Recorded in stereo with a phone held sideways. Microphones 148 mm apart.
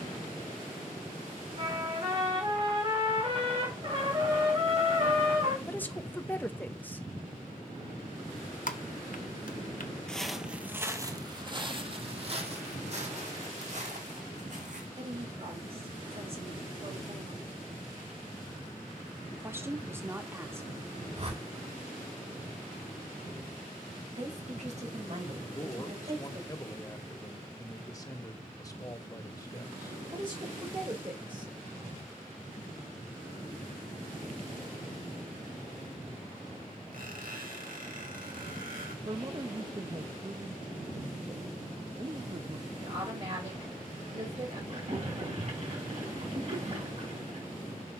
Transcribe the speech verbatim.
Let us hope for better things. The question was not asked. He's interested in mining. Or swung heavily after them when they descended a small flight of steps. Let us hope for better things. Her mother used to have three. Automatic.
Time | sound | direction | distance
1.6 | a trumpet | 40° right (ahead or behind) | 3 m
5.7 | a woman speaking | 10° left (ahead or behind) | 0.7 m
8.7 | typing on a keyboard | 65° left (ahead or behind) | 0.8 m
10.1 | footsteps | 5° left (ahead or behind) | 1.0 m
15.0 | a woman speaking | 40° right (ahead or behind) | 4 m
19.3 | a woman speaking | 15° right (ahead or behind) | 1.3 m
21.2 | a whoosh | 45° right (ahead or behind) | 1.8 m
24.1 | a woman speaking | 50° right (ahead or behind) | 3.5 m
25.4 | a man speaking | 25° left (ahead or behind) | 1.4 m
30.1 | a woman speaking | 30° right (ahead or behind) | 2.5 m
36.9 | a squeak | 75° right (ahead or behind) | 2.5 m
39.0 | a man speaking | 30° right (ahead or behind) | 0.6 m
42.8 | a woman speaking | 40° right (ahead or behind) | 3.5 m
44.7 | a splash | 50° right (ahead or behind) | 3.5 m